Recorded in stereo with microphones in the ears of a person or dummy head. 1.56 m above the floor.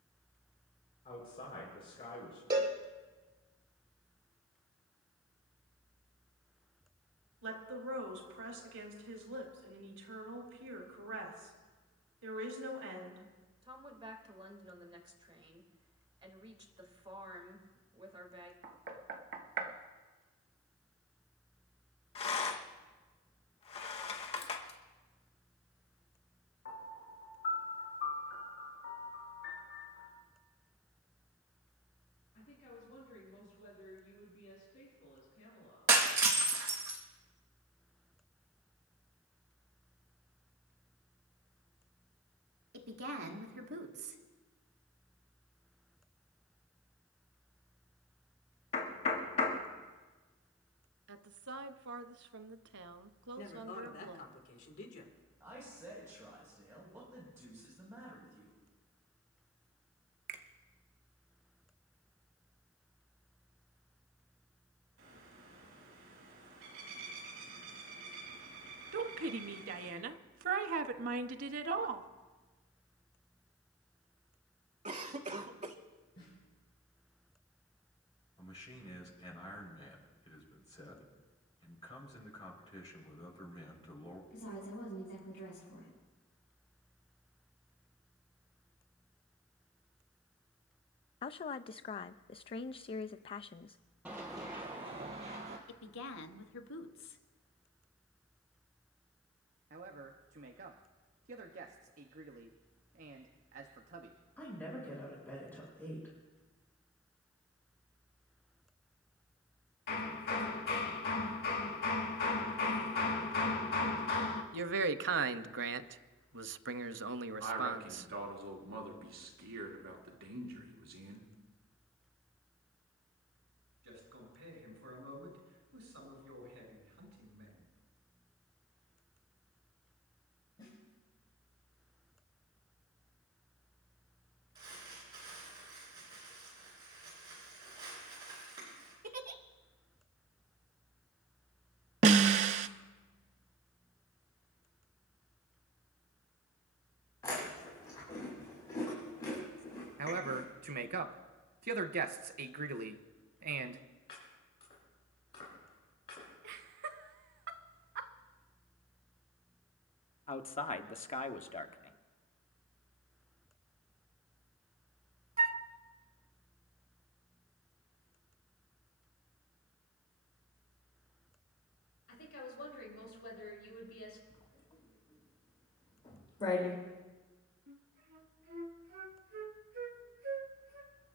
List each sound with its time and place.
1.1 s a man speaking: 35° left (ahead or behind), 4.5 m
2.5 s a cowbell: 25° right (ahead or behind), 1.6 m
7.4 s a woman speaking: 80° right, 4 m
13.6 s a woman speaking: 20° right (ahead or behind), 2.5 m
18.6 s knocking: 65° right (ahead or behind), 1.3 m
22.1 s a rattle: 35° left (ahead or behind), 1.1 m
26.6 s a piano: 65° left (ahead or behind), 5 m
32.3 s a woman speaking: 50° left (ahead or behind), 7.5 m
35.9 s breaking glass: 20° right (ahead or behind), 1.8 m
42.7 s a woman speaking: 55° right (ahead or behind), 1.8 m
48.7 s knocking: 40° left (ahead or behind), 2 m
51.1 s a woman speaking: 75° right (ahead or behind), 0.8 m
53.4 s a man speaking: 50° left (ahead or behind), 2.5 m
55.4 s a man speaking: 10° right (ahead or behind), 5.5 m
60.3 s a finger snap: 55° right (ahead or behind), 1.0 m
65.0 s a bird: 55° right (ahead or behind), 7 m
68.9 s a woman speaking: 55° right (ahead or behind), 0.9 m
74.8 s a cough: 30° right (ahead or behind), 1.6 m
76.2 s a snare drum: 35° left (ahead or behind), 7 m
78.4 s a man speaking: 20° left (ahead or behind), 4.5 m
84.3 s a woman speaking: 70° left (ahead or behind), 5 m
91.2 s a woman speaking: 35° left (ahead or behind), 0.5 m
94.0 s running footsteps: 5° right (ahead or behind), 1.7 m; by 95.6 s 35° right (ahead or behind), 1.8 m
95.7 s a woman speaking: 80° left, 1.0 m
99.7 s a man speaking: 50° right (ahead or behind), 0.9 m
104.4 s a woman speaking: 10° left (ahead or behind), 7 m
109.9 s hammering: 60° left (ahead or behind), 1.6 m
114.5 s a man speaking: 60° right (ahead or behind), 0.6 m
117.4 s a man speaking: 70° right (ahead or behind), 2.5 m
123.8 s a man speaking: 75° right (ahead or behind), 7.5 m
130.6 s a snare drum: 25° left (ahead or behind), 7.5 m
134.6 s crumpling: 30° right (ahead or behind), 7 m
139.0 s a giggle: 45° right (ahead or behind), 0.9 m
142.0 s a snare drum: 40° right (ahead or behind), 0.5 m
147.2 s chewing: 25° left (ahead or behind), 8 m
150.0 s a man speaking: 45° right (ahead or behind), 0.7 m
154.1 s chopping: 35° left (ahead or behind), 6.5 m
156.4 s laughter: 60° right (ahead or behind), 0.9 m
160.3 s a man speaking: 25° left (ahead or behind), 1.1 m
165.4 s a flute: 30° right (ahead or behind), 0.6 m
172.1 s a woman speaking: 65° left (ahead or behind), 5.5 m
174.3 s writing: 30° left (ahead or behind), 3 m
177.7 s a flute: 55° right (ahead or behind), 1.7 m